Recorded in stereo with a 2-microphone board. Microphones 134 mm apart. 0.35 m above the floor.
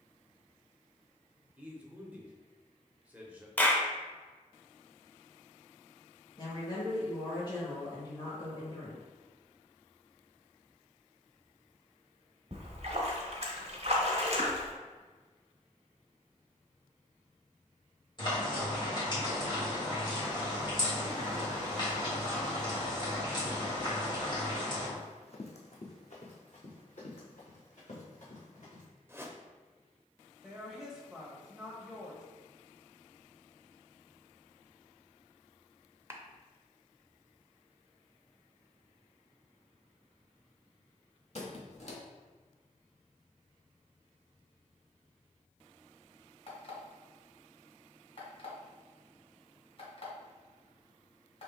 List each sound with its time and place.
1.6 s a man speaking: 10° right (ahead or behind), 0.9 m
3.6 s a clap: 15° left (ahead or behind), 0.6 m
6.4 s a woman speaking: 35° left (ahead or behind), 1.5 m
12.5 s a splash: 50° right (ahead or behind), 1.2 m
18.2 s frying: 35° left (ahead or behind), 1.9 m
25.0 s running footsteps: 45° left (ahead or behind), 0.8 m; by 28.8 s 65° left (ahead or behind), 3.5 m
29.1 s a whoosh: 20° right (ahead or behind), 0.5 m
30.4 s a woman speaking: centre (ahead or behind), 1.2 m
36.1 s a clap: 20° right (ahead or behind), 0.6 m
41.4 s a squeak: 55° left (ahead or behind), 0.9 m
46.5 s an alarm clock: 50° left (ahead or behind), 1.8 m